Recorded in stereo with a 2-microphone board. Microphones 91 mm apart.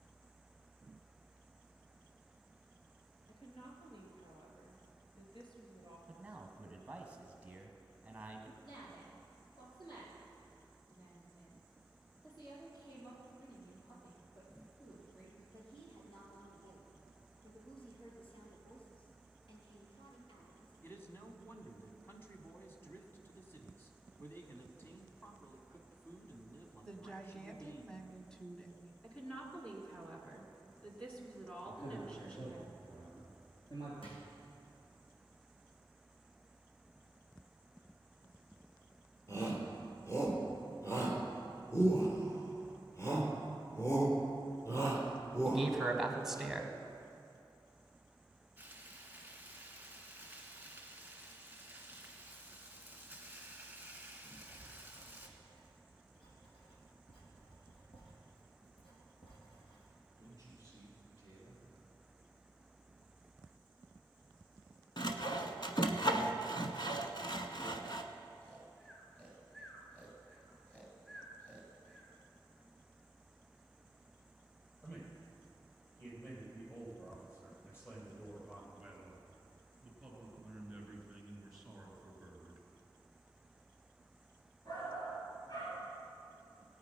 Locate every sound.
3.3 s a woman speaking: 70° left (ahead or behind), 3 m
6.1 s a man speaking: 15° right (ahead or behind), 1.6 m
8.6 s a woman speaking: 55° left (ahead or behind), 5 m
15.5 s a woman speaking: 75° left (ahead or behind), 4 m
20.8 s a man speaking: 25° left (ahead or behind), 1.5 m
26.8 s a woman speaking: 10° left (ahead or behind), 1.1 m
29.0 s a woman speaking: 10° left (ahead or behind), 2.5 m
31.7 s a man speaking: 55° left (ahead or behind), 3.5 m
34.0 s a drawer: 85° left, 3 m
39.3 s a shout: 35° left (ahead or behind), 3.5 m
45.5 s a man speaking: 5° right (ahead or behind), 1.1 m
48.6 s frying: 20° right (ahead or behind), 2.5 m
54.3 s writing: 80° left, 5 m
60.2 s a man speaking: 50° left (ahead or behind), 5 m
65.0 s sawing: 60° left (ahead or behind), 1.0 m
68.4 s snoring: 15° left (ahead or behind), 3 m
74.8 s a man speaking: 30° left (ahead or behind), 5.5 m
78.8 s a man speaking: 5° right (ahead or behind), 3 m
84.7 s a shout: 50° left (ahead or behind), 3 m